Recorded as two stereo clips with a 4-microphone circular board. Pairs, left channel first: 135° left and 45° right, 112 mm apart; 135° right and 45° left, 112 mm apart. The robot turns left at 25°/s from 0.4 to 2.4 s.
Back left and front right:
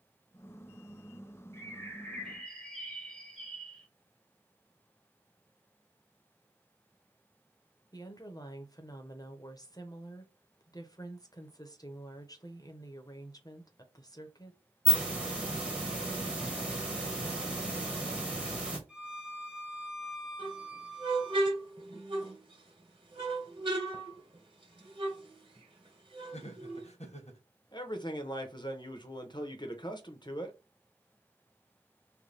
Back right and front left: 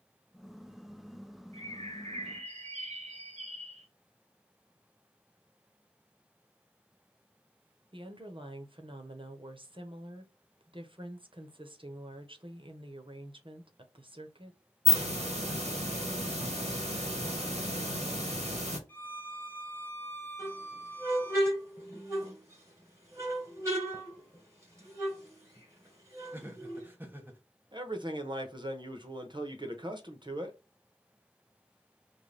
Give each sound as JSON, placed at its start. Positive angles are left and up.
{"t": 1.5, "sound": "a bird", "azimuth_deg": 70, "distance_m": 0.9}
{"t": 7.9, "sound": "a woman speaking", "azimuth_deg": 80, "distance_m": 0.8}
{"t": 14.8, "sound": "a hiss", "azimuth_deg": 35, "distance_m": 1.1}
{"t": 18.9, "sound": "a violin", "azimuth_deg": -115, "distance_m": 0.8}
{"t": 20.4, "sound": "a squeak", "azimuth_deg": -15, "distance_m": 1.8}
{"t": 26.3, "sound": "laughter", "azimuth_deg": 115, "distance_m": 1.0}
{"t": 27.7, "sound": "a man speaking", "azimuth_deg": 90, "distance_m": 0.8}